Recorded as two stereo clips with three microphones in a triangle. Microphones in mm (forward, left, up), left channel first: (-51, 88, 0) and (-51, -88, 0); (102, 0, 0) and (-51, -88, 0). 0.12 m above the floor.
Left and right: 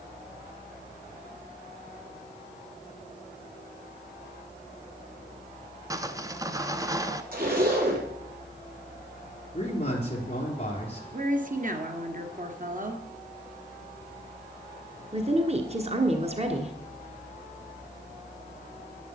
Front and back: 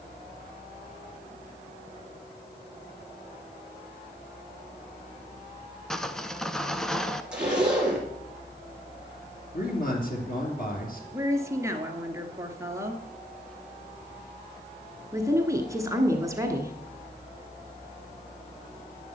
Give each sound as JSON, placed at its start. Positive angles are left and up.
{"t": 5.9, "sound": "sawing", "azimuth_deg": -55, "distance_m": 0.7}
{"t": 7.3, "sound": "a zipper", "azimuth_deg": -65, "distance_m": 3.5}
{"t": 9.5, "sound": "a man speaking", "azimuth_deg": 45, "distance_m": 3.0}
{"t": 11.1, "sound": "a woman speaking", "azimuth_deg": -80, "distance_m": 1.6}
{"t": 15.1, "sound": "a woman speaking", "azimuth_deg": -90, "distance_m": 1.5}